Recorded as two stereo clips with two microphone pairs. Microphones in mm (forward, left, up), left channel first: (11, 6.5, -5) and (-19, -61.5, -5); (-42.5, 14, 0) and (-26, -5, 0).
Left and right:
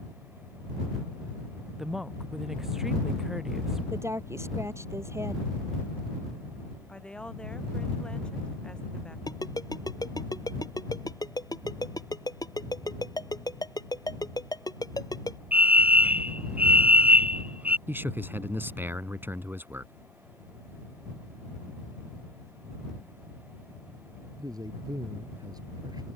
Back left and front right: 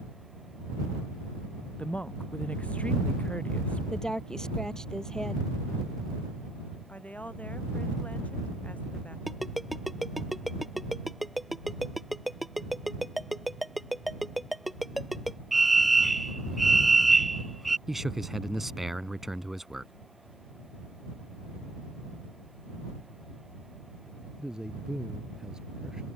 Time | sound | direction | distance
1.8 | a woman speaking | 160° left | ?
3.9 | a woman speaking | 165° right | ?
6.9 | a woman speaking | 145° left | ?
9.3 | a ringtone | 40° left | ?
15.5 | a fire alarm | 130° right | ?
17.9 | a man speaking | 115° right | ?
24.4 | a man speaking | 105° right | ?